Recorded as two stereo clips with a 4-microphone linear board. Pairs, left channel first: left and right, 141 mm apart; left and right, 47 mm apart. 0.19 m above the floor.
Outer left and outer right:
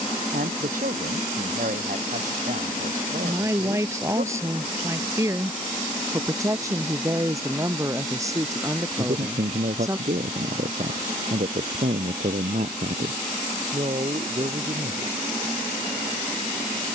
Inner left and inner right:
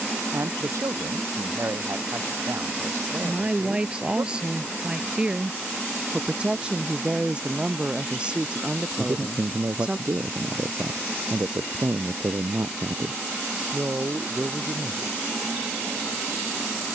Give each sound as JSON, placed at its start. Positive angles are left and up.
{"t": 0.3, "sound": "a man speaking", "side_deg": -65}
{"t": 3.2, "sound": "a woman speaking", "side_deg": -20}
{"t": 6.1, "sound": "a woman speaking", "side_deg": -20}
{"t": 9.0, "sound": "a man speaking", "side_deg": -55}
{"t": 13.7, "sound": "a man speaking", "side_deg": -40}